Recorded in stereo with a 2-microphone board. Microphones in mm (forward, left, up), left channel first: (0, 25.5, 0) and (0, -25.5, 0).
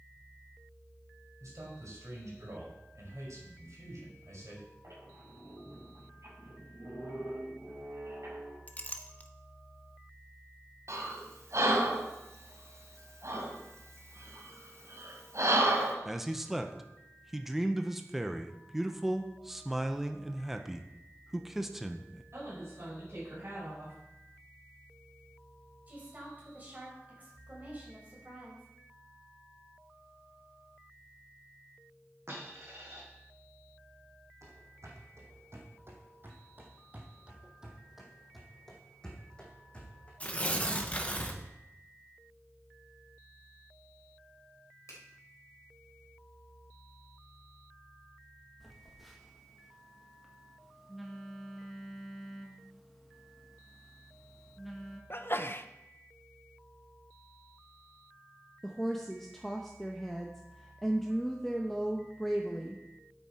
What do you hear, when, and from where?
1.4 s a man speaking: 75° right (ahead or behind), 5 m
4.8 s a squeak: 70° right (ahead or behind), 6.5 m
8.7 s a clink: 30° left (ahead or behind), 0.9 m
10.9 s breathing: 70° right (ahead or behind), 1.8 m
16.1 s a man speaking: 5° right (ahead or behind), 0.7 m
22.3 s a woman speaking: 60° right (ahead or behind), 5 m
25.9 s a woman speaking: 30° right (ahead or behind), 5 m
32.3 s a dropped coin: 55° right (ahead or behind), 5.5 m
34.4 s running footsteps: 70° right (ahead or behind), 3 m; by 40.1 s 25° left (ahead or behind), 3.5 m
40.2 s tearing paper: 25° left (ahead or behind), 1.1 m
44.9 s a finger snap: 70° left (ahead or behind), 3.5 m
48.6 s a phone buzzing: centre (ahead or behind), 1.5 m
55.1 s a sneeze: 45° left (ahead or behind), 0.6 m
58.6 s a woman speaking: 5° left (ahead or behind), 0.8 m